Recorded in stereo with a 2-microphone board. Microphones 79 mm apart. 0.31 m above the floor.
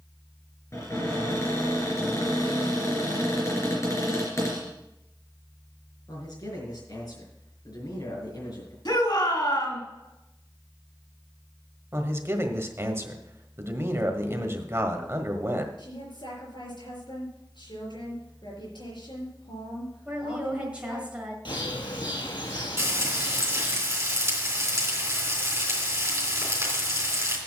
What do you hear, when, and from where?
0.7 s a cupboard door: 40° left (ahead or behind), 3.5 m
6.1 s a man speaking: 55° left (ahead or behind), 5 m
8.8 s a shout: 65° left (ahead or behind), 3.5 m
11.9 s a man speaking: 35° right (ahead or behind), 1.3 m
15.8 s a woman speaking: 80° left, 5.5 m
20.1 s a woman speaking: 15° right (ahead or behind), 1.7 m
21.4 s a bird: 80° left, 2.5 m
22.8 s frying: 35° right (ahead or behind), 3.5 m